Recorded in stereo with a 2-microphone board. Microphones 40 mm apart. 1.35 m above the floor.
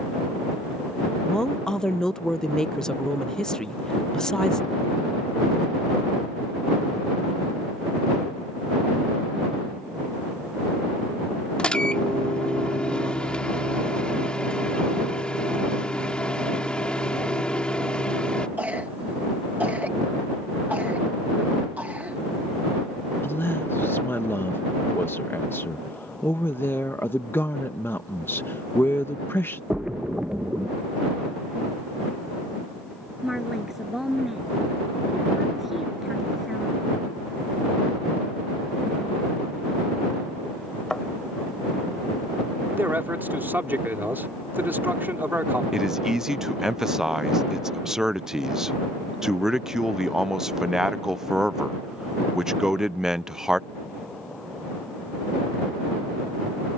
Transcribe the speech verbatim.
Among other noteworthy makers of Roman history, besides Alas, my love, was her answer, over there are the Garnet Mountains, where the precious... Marlinks of all men, once he tiny fellow. Their efforts to subjugate us, the destruction of our country. It is easy to emphasize its absurdities, to ridicule the almost fanatical fervor which goaded men to heart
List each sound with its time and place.
1.2 s a woman speaking: 15° left (ahead or behind)
11.6 s a microwave: 25° left (ahead or behind)
18.6 s a cough: 45° right (ahead or behind)
23.2 s a man speaking: 65° left (ahead or behind)
29.7 s a splash: 20° right (ahead or behind)
33.2 s a woman speaking: 5° right (ahead or behind)
40.9 s a thud: 10° left (ahead or behind)
42.7 s a man speaking: 50° right (ahead or behind)
45.7 s a man speaking: 10° right (ahead or behind)